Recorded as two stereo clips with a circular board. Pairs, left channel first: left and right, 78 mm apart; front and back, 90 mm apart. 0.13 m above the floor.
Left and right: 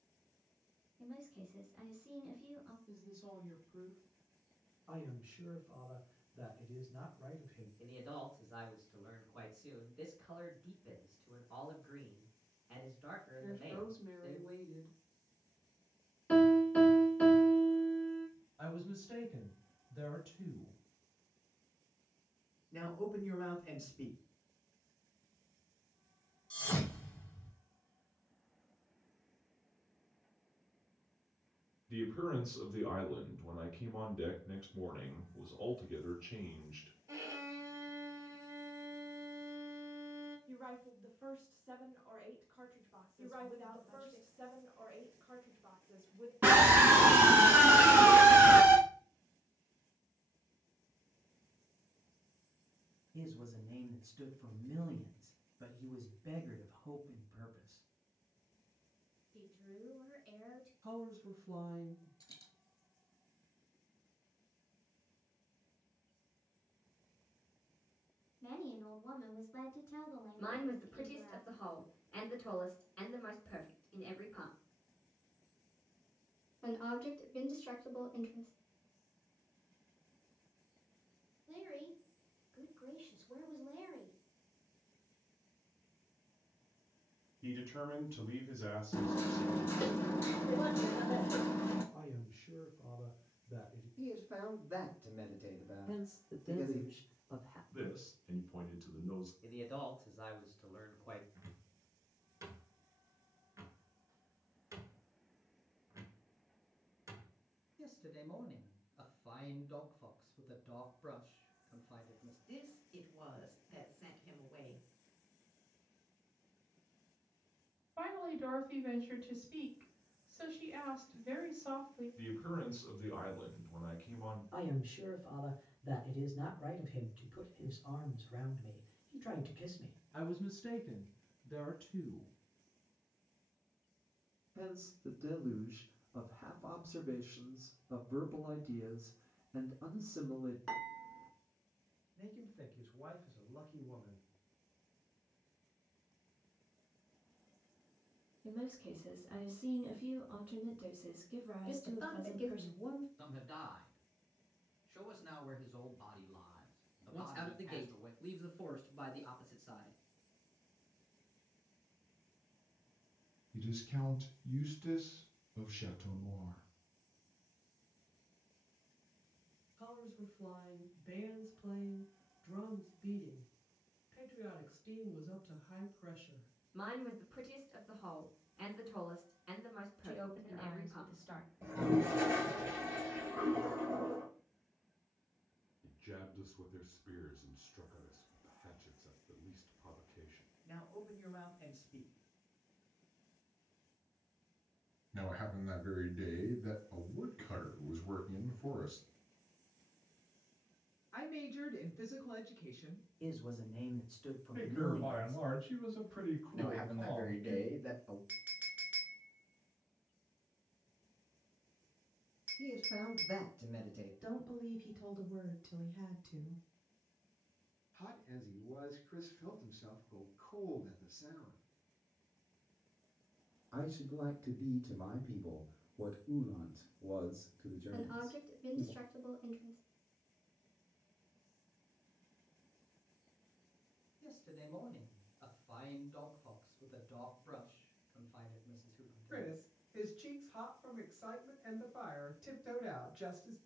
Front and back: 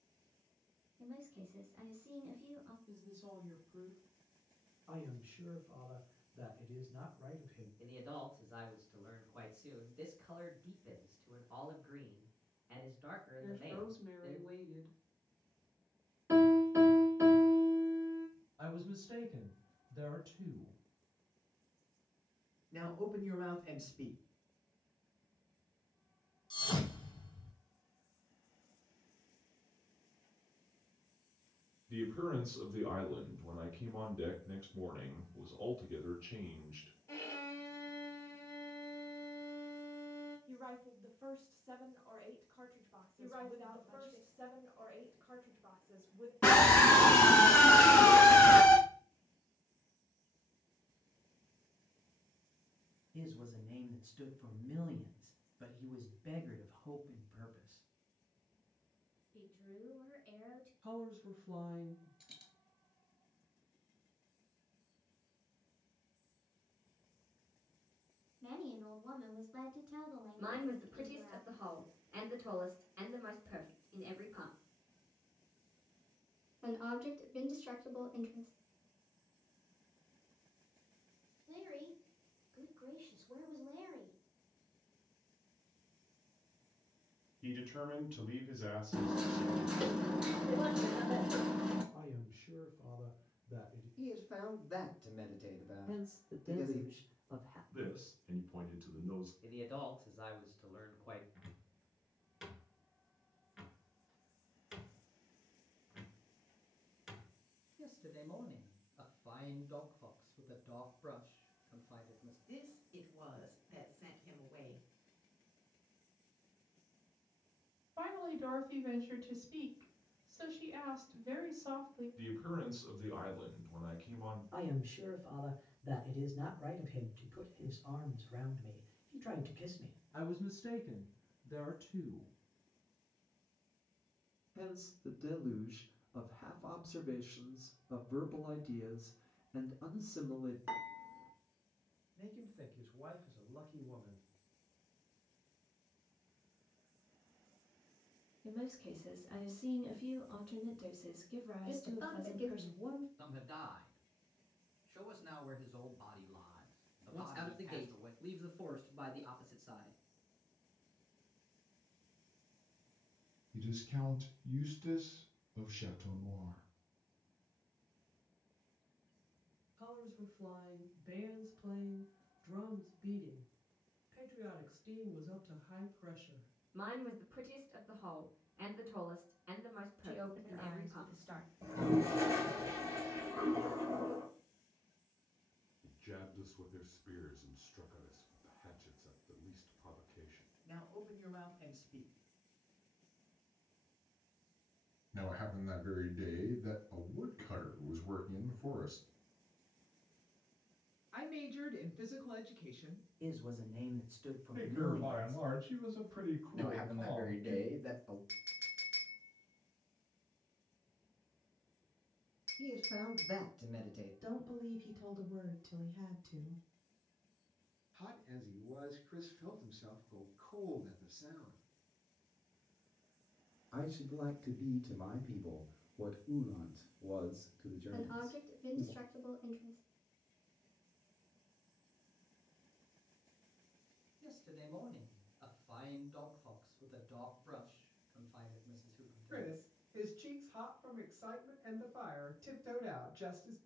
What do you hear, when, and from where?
1.0 s a woman speaking: 160° right, 1.3 m
2.9 s a woman speaking: 155° right, 2.0 m
4.9 s a man speaking: 140° right, 1.1 m
7.8 s a man speaking: 155° right, 1.0 m
13.4 s a woman speaking: 95° right, 1.3 m
16.3 s a piano: 145° left, 1.0 m
18.6 s a woman speaking: 170° right, 1.7 m
22.7 s a man speaking: 130° left, 1.3 m
26.5 s a thud: 15° left, 0.7 m
31.9 s a man speaking: 165° right, 1.6 m
37.1 s a violin: 55° right, 0.5 m
40.5 s a woman speaking: 155° right, 1.4 m
43.2 s a woman speaking: 135° right, 1.2 m
46.4 s a scream: 60° right, 1.2 m
53.1 s a man speaking: 105° right, 1.4 m
59.3 s a woman speaking: 5° right, 1.4 m
60.8 s a woman speaking: 105° right, 1.4 m
62.2 s a dropped coin: 100° left, 0.8 m
68.4 s a woman speaking: 110° left, 1.5 m
70.4 s a woman speaking: 150° left, 1.4 m
76.6 s a woman speaking: 125° left, 1.0 m
81.5 s a woman speaking: 165° right, 1.8 m
87.4 s a man speaking: 95° right, 1.4 m
88.9 s hammering: 110° left, 0.5 m
91.9 s a man speaking: 175° right, 1.9 m
94.0 s a man speaking: 85° right, 1.4 m
95.9 s a man speaking: 175° right, 1.8 m
97.7 s a man speaking: 165° right, 1.2 m
99.4 s a man speaking: 50° left, 1.1 m
101.3 s a cupboard door: 95° right, 0.5 m
107.8 s a man speaking: 20° left, 1.2 m
112.5 s a woman speaking: 165° left, 1.6 m
118.0 s a woman speaking: 165° right, 1.6 m
122.2 s a man speaking: 90° left, 1.2 m
124.5 s a man speaking: 150° right, 2.0 m
130.1 s a woman speaking: 20° left, 1.7 m
134.6 s a man speaking: 75° right, 1.2 m
140.7 s dishes clattering: 155° left, 1.0 m
142.2 s a man speaking: 145° right, 1.6 m
148.4 s a woman speaking: 75° right, 1.2 m
151.7 s a woman speaking: 30° left, 1.1 m
153.2 s a man speaking: 175° right, 1.8 m
157.1 s a man speaking: 165° left, 2.0 m
163.5 s a man speaking: 160° right, 2.0 m
169.8 s a woman speaking: 155° left, 1.8 m
176.7 s a woman speaking: 165° right, 1.2 m
180.0 s a woman speaking: 135° right, 1.4 m
181.6 s a toilet flushing: 140° right, 1.0 m
185.8 s a man speaking: 65° right, 1.6 m
190.7 s a man speaking: 80° left, 1.6 m
195.1 s a man speaking: 175° right, 1.9 m
201.1 s a woman speaking: 110° left, 1.4 m
203.2 s a man speaking: 155° left, 1.2 m
204.5 s a man speaking: 175° right, 1.8 m
206.6 s a man speaking: 120° right, 1.1 m
208.3 s a clink: 145° right, 0.9 m
212.6 s a man speaking: 100° right, 1.9 m
214.2 s a woman speaking: 160° right, 1.7 m
217.9 s a man speaking: 110° left, 1.7 m
223.7 s a man speaking: 85° right, 1.3 m
227.9 s a woman speaking: 35° right, 1.1 m
234.2 s a man speaking: 90° left, 1.3 m
239.3 s a woman speaking: 165° right, 1.8 m